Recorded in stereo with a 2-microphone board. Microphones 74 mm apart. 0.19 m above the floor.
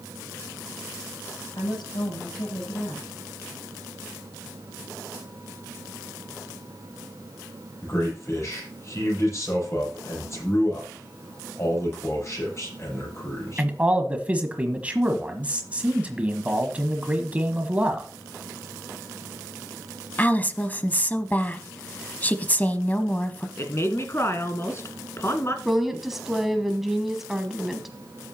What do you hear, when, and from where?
1.6 s a woman speaking: 75° left (ahead or behind), 8 m
7.8 s a man speaking: 40° left (ahead or behind), 6.5 m
13.6 s a man speaking: 20° right (ahead or behind), 1.3 m
20.2 s a woman speaking: 25° left (ahead or behind), 1.0 m
23.6 s a woman speaking: 40° left (ahead or behind), 1.8 m
25.6 s a woman speaking: 5° right (ahead or behind), 1.2 m